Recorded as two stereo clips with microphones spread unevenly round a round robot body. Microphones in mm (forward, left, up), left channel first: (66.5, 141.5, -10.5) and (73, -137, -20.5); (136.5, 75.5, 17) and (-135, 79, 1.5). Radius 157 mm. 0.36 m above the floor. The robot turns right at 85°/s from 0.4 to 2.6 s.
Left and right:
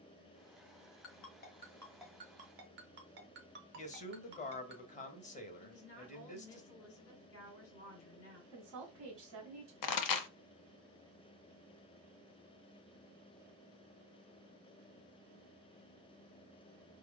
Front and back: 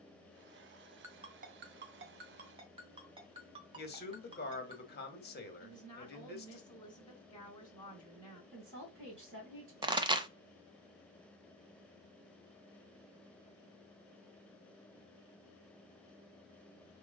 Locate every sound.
1.0 s a ringtone: 105° left, 0.7 m; by 4.8 s 120° right, 0.7 m
3.8 s a man speaking: 35° left, 1.0 m
5.6 s a woman speaking: 75° left, 1.8 m
8.5 s a woman speaking: 135° right, 1.9 m
9.8 s a pop: 105° left, 0.6 m